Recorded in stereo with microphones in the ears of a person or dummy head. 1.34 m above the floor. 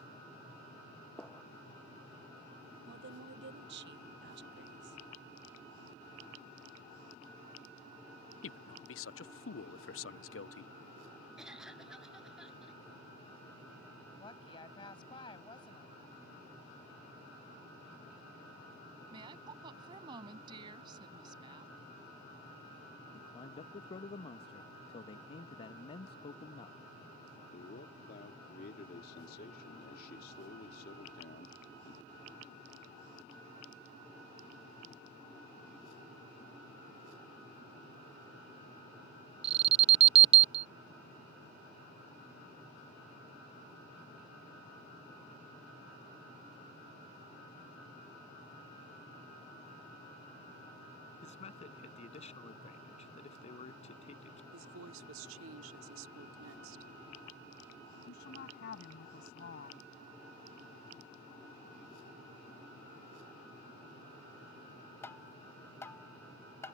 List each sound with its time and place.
1.2 s a gunshot: 10° left (ahead or behind)
2.9 s a woman speaking: 55° right (ahead or behind)
8.4 s a man speaking: 65° left (ahead or behind)
11.4 s a cough: 5° right (ahead or behind)
14.2 s a woman speaking: 30° left (ahead or behind)
19.1 s a woman speaking: 30° right (ahead or behind)
23.1 s a man speaking: 35° left (ahead or behind)
27.5 s a man speaking: 55° left (ahead or behind)
39.4 s an alarm: 35° right (ahead or behind)
51.2 s a man speaking: 40° left (ahead or behind)
54.5 s a woman speaking: 85° right
58.1 s a woman speaking: 60° left (ahead or behind)
65.0 s tapping: 15° left (ahead or behind)